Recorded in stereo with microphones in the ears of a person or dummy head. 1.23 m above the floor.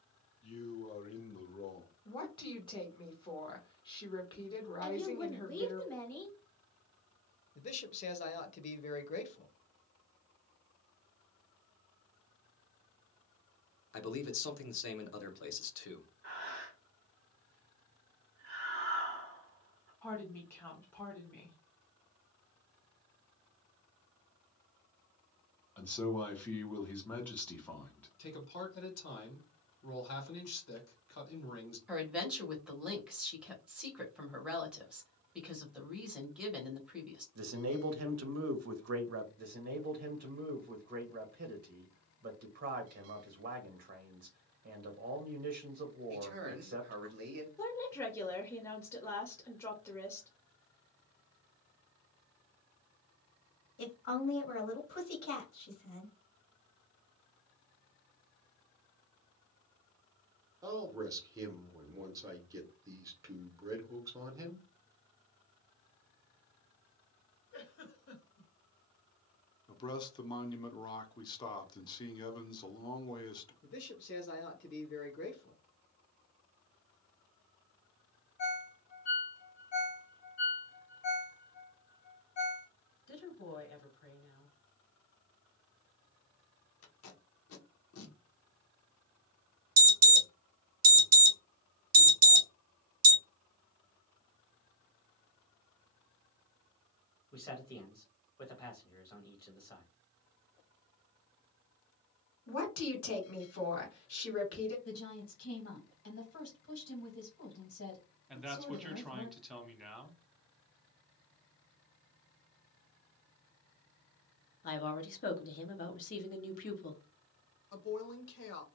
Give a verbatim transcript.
You are in the wrong. What do you take me for? She repeated, rising in her bitter... And you wouldn't leave them any. The bishop says I ought to be very grateful. I believe it's something the same in other places, too. Pardon me, Count, pardon me. And so I fear will His Majesty find. Take a part at a time, roll half an inch thick, cut in rings. Her adventure with the lynx she kept secret from her relatives because of the reason given in the previous. This enabled him to move with great rap. This enabled him to move with great rapidity, but deprived him of his wagon trains and of all munitions of war. He turned except hurriedly and... We're not regular, he announced at last, and dropped the wrist. If only it were a little pussy cat, she said. I'll risk him when once I get these two bread hooks on him. Abreast the Monument Rock we stopped, and seeing Evans a long way as... The bishop says I ought to be very grateful. Did her boy ever pray now? We sat at the ends, with the passengers on each of the sides. What do you take me for? She repeated. The giants came up, and the first pushed him with his foot and said... And that's what you're trying to tell me now? I have already spoken to him about receiving a new pupil. A boiling chaos.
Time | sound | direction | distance
0.4 | a man speaking | 40° left (ahead or behind) | 0.6 m
2.0 | a woman speaking | 30° left (ahead or behind) | 1.0 m
4.8 | a woman speaking | 20° left (ahead or behind) | 1.1 m
7.5 | a man speaking | 40° left (ahead or behind) | 0.7 m
13.9 | a man speaking | 65° left (ahead or behind) | 0.7 m
16.2 | breathing | 55° right (ahead or behind) | 1.0 m
20.0 | a woman speaking | 15° left (ahead or behind) | 0.7 m
25.8 | a man speaking | 15° left (ahead or behind) | 0.8 m
28.2 | a man speaking | 75° left (ahead or behind) | 1.4 m
31.9 | a woman speaking | centre (ahead or behind) | 1.0 m
37.4 | a man speaking | 75° right (ahead or behind) | 0.7 m
39.4 | a man speaking | 45° right (ahead or behind) | 1.1 m
46.1 | a man speaking | 60° right (ahead or behind) | 0.9 m
47.6 | a woman speaking | 10° left (ahead or behind) | 0.6 m
53.8 | a woman speaking | 55° left (ahead or behind) | 1.4 m
60.6 | a man speaking | 20° right (ahead or behind) | 0.8 m
67.5 | a giggle | 70° left (ahead or behind) | 1.2 m
69.7 | a man speaking | 20° left (ahead or behind) | 0.6 m
73.6 | a man speaking | 60° left (ahead or behind) | 1.0 m
78.4 | a ringtone | 45° left (ahead or behind) | 1.2 m
83.1 | a woman speaking | 80° left | 1.5 m
86.8 | tape being pulled | 75° left (ahead or behind) | 0.8 m
89.8 | an alarm | 45° right (ahead or behind) | 0.7 m
97.3 | a man speaking | 25° left (ahead or behind) | 1.2 m
102.5 | a woman speaking | 70° left (ahead or behind) | 1.5 m
104.8 | a woman speaking | 85° left | 1.4 m
108.3 | a man speaking | 5° right (ahead or behind) | 0.8 m
114.6 | a woman speaking | 35° left (ahead or behind) | 0.6 m
117.7 | a woman speaking | 60° left (ahead or behind) | 0.9 m